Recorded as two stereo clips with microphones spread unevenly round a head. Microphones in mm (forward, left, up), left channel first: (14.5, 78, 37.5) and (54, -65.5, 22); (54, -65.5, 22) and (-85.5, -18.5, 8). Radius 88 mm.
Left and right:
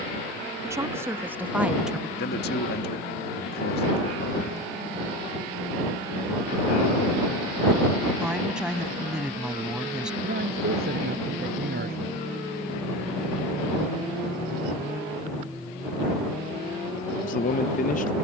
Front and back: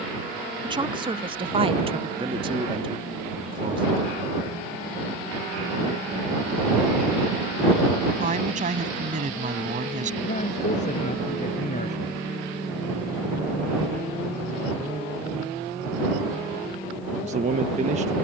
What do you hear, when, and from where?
0.6 s a woman speaking: 145° right; by 2.1 s 160° right
2.2 s a man speaking: 100° left
8.2 s a woman speaking: 160° right
10.2 s a man speaking: 55° right
17.2 s a man speaking: 135° left